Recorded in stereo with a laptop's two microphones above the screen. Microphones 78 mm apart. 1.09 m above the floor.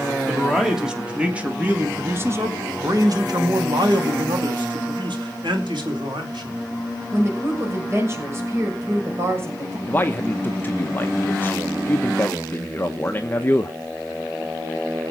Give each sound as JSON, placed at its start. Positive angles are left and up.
{"t": 0.2, "sound": "a man speaking", "side_deg": 0, "distance_m": 3.0}
{"t": 7.1, "sound": "a woman speaking", "side_deg": -35, "distance_m": 6.0}
{"t": 9.9, "sound": "a man speaking", "side_deg": 25, "distance_m": 0.9}